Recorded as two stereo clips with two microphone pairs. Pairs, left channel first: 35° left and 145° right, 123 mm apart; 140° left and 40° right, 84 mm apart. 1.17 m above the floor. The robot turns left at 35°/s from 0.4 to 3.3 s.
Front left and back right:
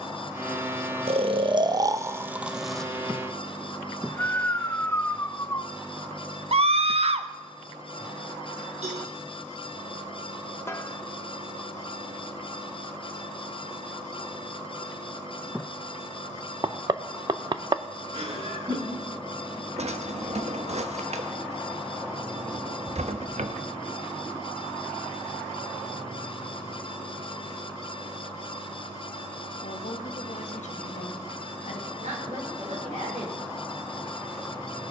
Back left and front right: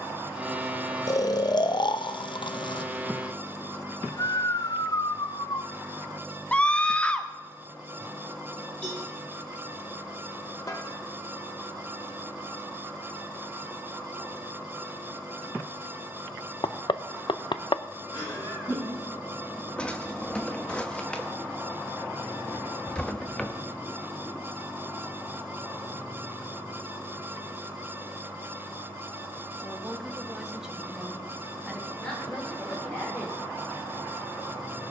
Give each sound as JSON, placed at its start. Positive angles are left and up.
{"t": 1.1, "sound": "snoring", "azimuth_deg": -175, "distance_m": 0.6}
{"t": 6.5, "sound": "a scream", "azimuth_deg": -145, "distance_m": 0.6}
{"t": 8.8, "sound": "a cowbell", "azimuth_deg": -140, "distance_m": 6.0}
{"t": 10.7, "sound": "a snare drum", "azimuth_deg": 100, "distance_m": 1.1}
{"t": 16.6, "sound": "knocking", "azimuth_deg": 160, "distance_m": 0.5}
{"t": 18.1, "sound": "laughter", "azimuth_deg": 180, "distance_m": 8.5}
{"t": 19.8, "sound": "a drawer", "azimuth_deg": -145, "distance_m": 0.7}
{"t": 29.6, "sound": "a woman speaking", "azimuth_deg": 45, "distance_m": 1.5}
{"t": 32.0, "sound": "a woman speaking", "azimuth_deg": -140, "distance_m": 4.5}